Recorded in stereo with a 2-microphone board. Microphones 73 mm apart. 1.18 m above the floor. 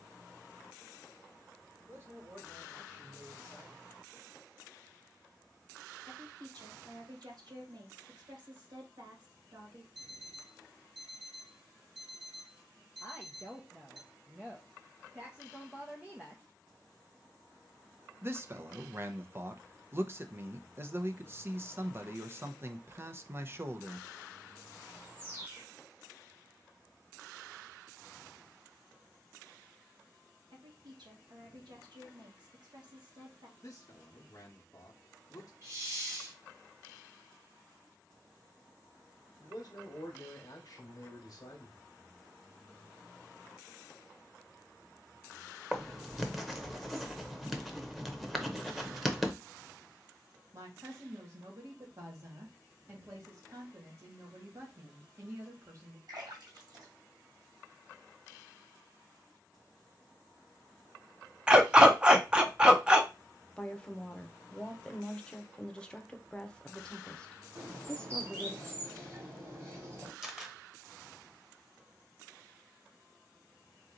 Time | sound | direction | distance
1.8 | a man speaking | 35° right (ahead or behind) | 1.7 m
6.1 | a woman speaking | 70° right (ahead or behind) | 2.5 m
9.9 | an alarm clock | 5° right (ahead or behind) | 1.3 m
13.0 | a woman speaking | 15° right (ahead or behind) | 0.7 m
18.2 | a man speaking | 30° right (ahead or behind) | 0.6 m
24.8 | a bird | 30° right (ahead or behind) | 1.4 m
30.5 | a woman speaking | 70° right (ahead or behind) | 1.6 m
33.6 | a man speaking | 40° left (ahead or behind) | 0.9 m
35.6 | a hiss | 40° right (ahead or behind) | 1.7 m
39.4 | a man speaking | 45° left (ahead or behind) | 0.9 m
45.7 | writing | centre (ahead or behind) | 0.7 m
50.5 | a woman speaking | 40° right (ahead or behind) | 1.9 m
56.1 | a splash | 65° right (ahead or behind) | 3 m
61.5 | a dog barking | 15° right (ahead or behind) | 0.6 m
63.6 | a woman speaking | 15° left (ahead or behind) | 0.7 m
67.5 | a bird | 35° right (ahead or behind) | 2.0 m
70.2 | a camera shutter | 5° right (ahead or behind) | 0.8 m